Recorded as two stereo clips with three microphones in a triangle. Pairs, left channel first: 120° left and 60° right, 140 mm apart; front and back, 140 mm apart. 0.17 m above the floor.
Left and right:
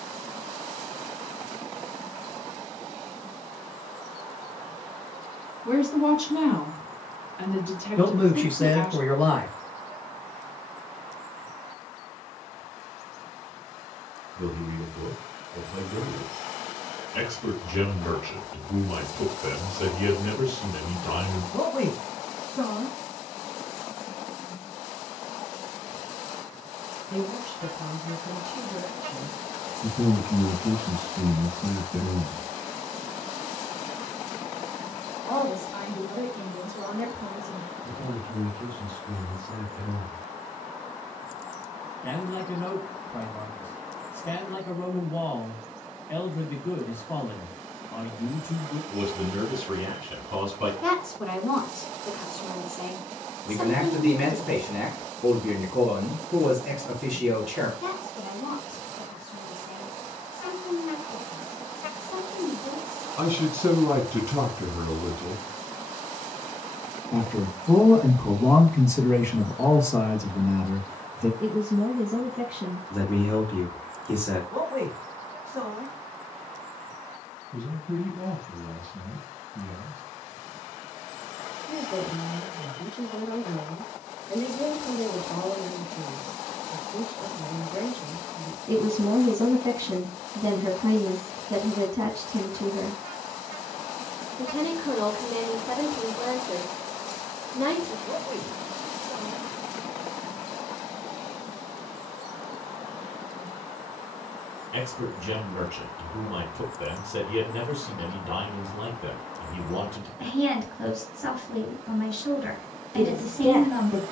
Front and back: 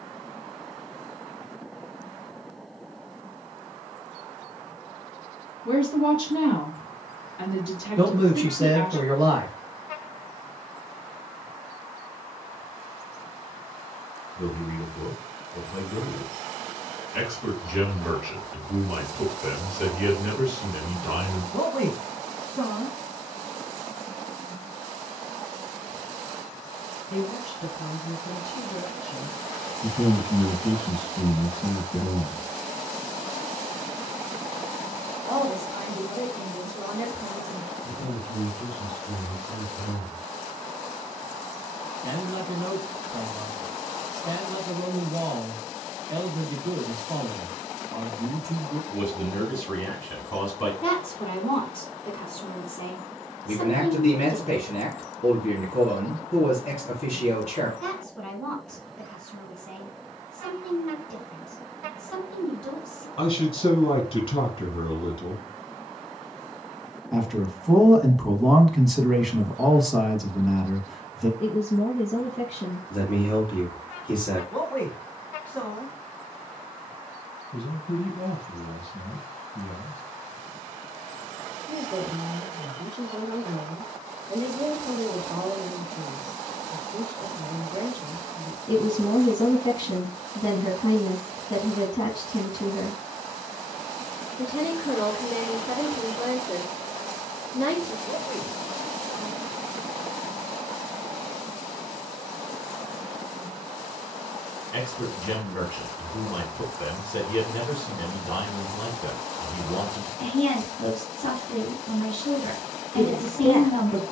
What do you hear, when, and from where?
5.7 s a woman speaking: 10° left, 1.8 m; by 9.0 s 60° left, 2.5 m
8.0 s a man speaking: 170° right, 1.1 m
14.4 s a man speaking: 40° right, 1.1 m
17.1 s a man speaking: 95° left, 1.8 m
21.5 s a man speaking: 55° left, 1.0 m
27.1 s a woman speaking: 30° left, 2.5 m
29.8 s a man speaking: 10° left, 2 m
35.2 s a woman speaking: 160° left, 1.7 m
37.8 s a man speaking: 35° left, 2.5 m
42.0 s a man speaking: 175° left, 1.0 m
48.9 s a man speaking: 55° right, 1.7 m
50.8 s a woman speaking: 35° left, 1.4 m
53.5 s a man speaking: 25° left, 2 m
57.8 s a woman speaking: 85° left, 1.9 m
63.2 s a man speaking: 5° left, 1.4 m
67.1 s a man speaking: 90° left, 1.0 m
71.4 s a woman speaking: 15° left, 2 m
72.9 s a man speaking: 50° left, 2.0 m
74.5 s a man speaking: 45° right, 1.2 m
77.5 s a man speaking: 10° left, 1.8 m
81.7 s a woman speaking: 145° left, 1.2 m
88.7 s a woman speaking: 15° right, 1.5 m
94.4 s a woman speaking: 55° left, 2.5 m
98.0 s a man speaking: 65° left, 2.5 m
104.7 s a man speaking: 45° right, 1.1 m
110.2 s a woman speaking: 30° left, 2.5 m
113.0 s a woman speaking: 5° right, 1.4 m